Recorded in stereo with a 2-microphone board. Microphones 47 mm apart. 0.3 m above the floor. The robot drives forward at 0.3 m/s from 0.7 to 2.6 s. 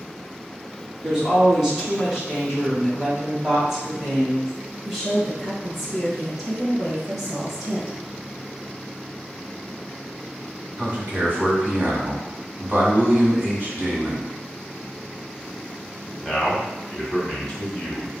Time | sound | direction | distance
1.0 | a woman speaking | 10° right (ahead or behind) | 1.3 m
4.8 | a woman speaking | 5° right (ahead or behind) | 1.2 m
10.8 | a man speaking | 40° right (ahead or behind) | 1.2 m
16.2 | a man speaking | 15° left (ahead or behind) | 1.3 m